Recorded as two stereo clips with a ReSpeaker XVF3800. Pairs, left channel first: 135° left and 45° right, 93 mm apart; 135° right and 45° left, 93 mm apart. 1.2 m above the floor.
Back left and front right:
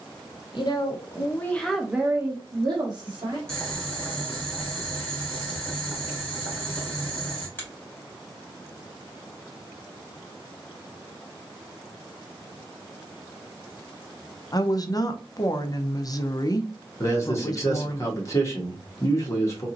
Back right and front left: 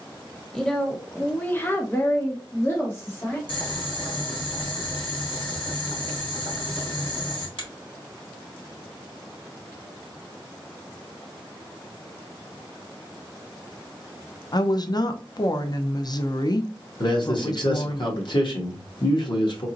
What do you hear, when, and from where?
0.5 s a woman speaking: 140° left, 0.9 m; by 3.4 s 70° right, 1.2 m
3.5 s boiling: 140° right, 3 m
7.6 s a finger snap: 155° right, 2.5 m
14.5 s a woman speaking: 175° right, 0.5 m
17.0 s a man speaking: 170° right, 1.5 m